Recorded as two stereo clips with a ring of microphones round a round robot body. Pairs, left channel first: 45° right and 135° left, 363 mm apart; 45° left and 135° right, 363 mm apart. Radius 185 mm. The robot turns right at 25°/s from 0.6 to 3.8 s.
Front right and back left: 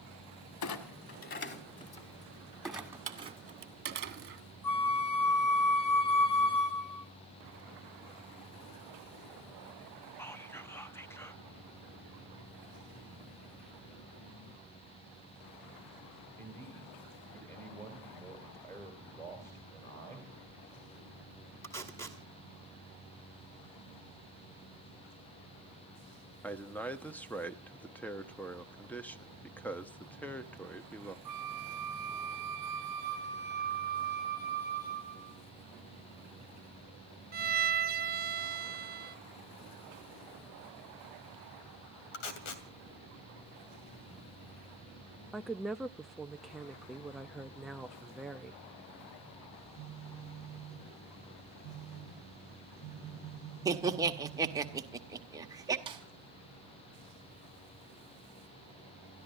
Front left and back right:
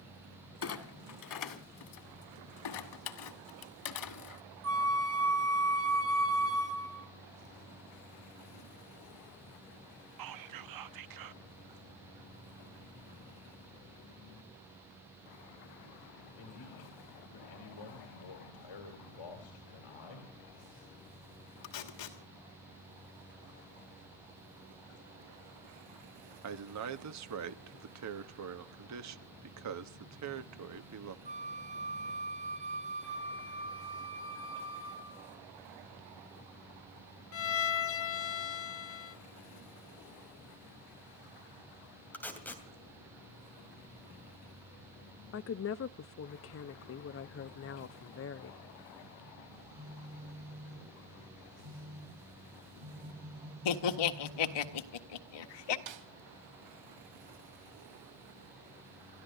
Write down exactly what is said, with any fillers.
I deny this right to the territorial condition because the territory belongs. I could never perform mechanically what I heard now from Barry.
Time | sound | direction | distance
0.6 | a clunk | 5° right | 2 m
4.6 | a flute | 85° right | 3.5 m
10.2 | whispering | 125° right | 0.9 m
16.4 | a man speaking | 40° left | 4 m
21.6 | tape being pulled | 40° left | 3 m
26.4 | a man speaking | 130° right | 1.1 m
31.2 | a flute | 155° left | 0.7 m
33.0 | a flute | 60° right | 8 m
37.3 | a violin | 80° left | 0.9 m
42.1 | tape being pulled | 40° right | 2.5 m
45.3 | a woman speaking | 45° left | 0.5 m
49.5 | a phone buzzing | 140° right | 10 m
53.6 | laughter | 55° left | 1.5 m
55.9 | a snare drum | 150° right | 3 m